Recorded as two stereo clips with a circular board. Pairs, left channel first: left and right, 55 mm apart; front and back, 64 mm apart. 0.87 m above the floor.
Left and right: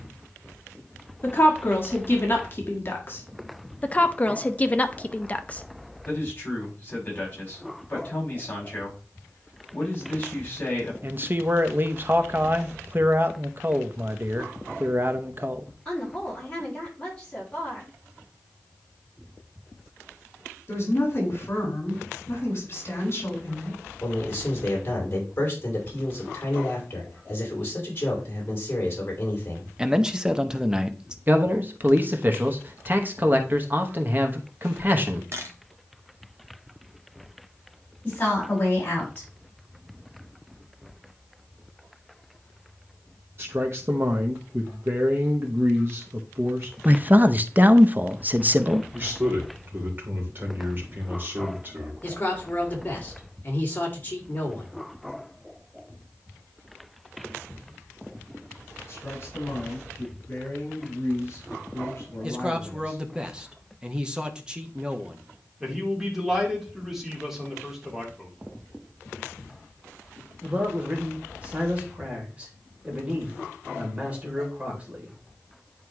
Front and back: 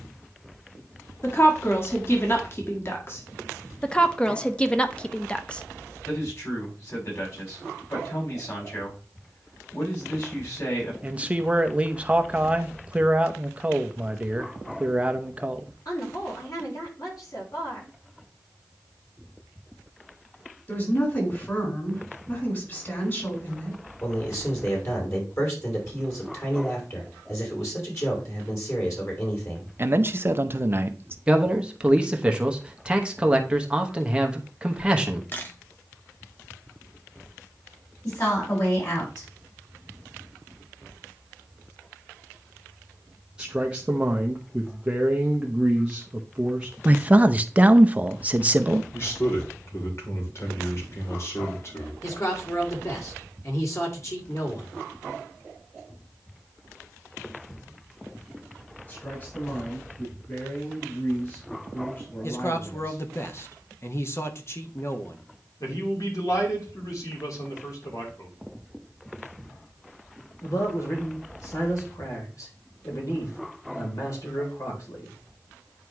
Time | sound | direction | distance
1.2 | a woman speaking | 45° left | 1.5 m
3.8 | a woman speaking | 55° left | 0.7 m
6.0 | a man speaking | 30° left | 5.5 m
11.0 | a man speaking | 120° right | 0.8 m
15.8 | a woman speaking | 20° left | 6.5 m
20.7 | a woman speaking | 50° left | 4 m
24.0 | a man speaking | 40° left | 3 m
29.8 | a man speaking | 160° right | 0.7 m
31.3 | a man speaking | 115° right | 1.1 m
35.3 | a camera shutter | 55° right | 1.5 m
38.0 | a woman speaking | 35° left | 5 m
43.4 | a man speaking | 110° right | 0.9 m
46.9 | a man speaking | 125° right | 0.6 m
48.9 | a man speaking | 40° right | 3 m
52.0 | a man speaking | 35° left | 3 m
58.9 | a man speaking | 50° left | 5 m
62.2 | a man speaking | 20° right | 1.1 m
65.6 | a man speaking | 5° right | 3 m
70.4 | a man speaking | 25° right | 3 m